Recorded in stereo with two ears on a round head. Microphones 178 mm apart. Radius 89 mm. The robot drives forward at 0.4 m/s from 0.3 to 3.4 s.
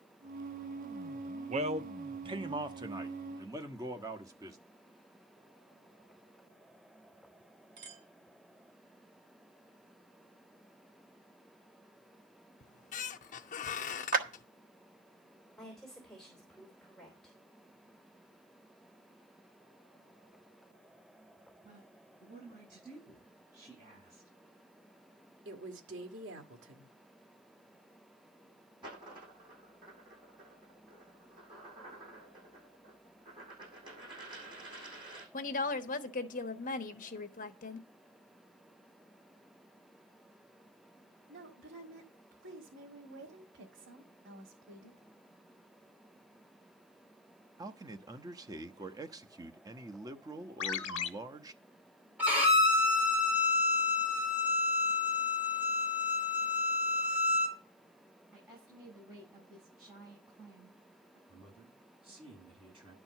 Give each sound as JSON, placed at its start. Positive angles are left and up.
{"t": 1.5, "sound": "a man speaking", "side_deg": -35, "distance_m": 0.7}
{"t": 7.8, "sound": "a clink", "side_deg": -60, "distance_m": 2.5}
{"t": 12.6, "sound": "a squeak", "side_deg": 40, "distance_m": 0.7}
{"t": 14.1, "sound": "a clap", "side_deg": -45, "distance_m": 1.2}
{"t": 15.6, "sound": "a woman speaking", "side_deg": 5, "distance_m": 3.0}
{"t": 21.6, "sound": "a woman speaking", "side_deg": -40, "distance_m": 7.5}
{"t": 25.4, "sound": "a woman speaking", "side_deg": -65, "distance_m": 2.0}
{"t": 28.8, "sound": "a dropped coin", "side_deg": -25, "distance_m": 8.0}
{"t": 35.3, "sound": "a woman speaking", "side_deg": 40, "distance_m": 1.1}
{"t": 41.3, "sound": "a woman speaking", "side_deg": -65, "distance_m": 2.0}
{"t": 47.6, "sound": "a man speaking", "side_deg": -20, "distance_m": 0.8}
{"t": 50.6, "sound": "a ringtone", "side_deg": 65, "distance_m": 1.5}
{"t": 52.2, "sound": "a violin", "side_deg": -10, "distance_m": 3.0}
{"t": 58.3, "sound": "a woman speaking", "side_deg": -20, "distance_m": 7.5}
{"t": 61.3, "sound": "a man speaking", "side_deg": -25, "distance_m": 8.5}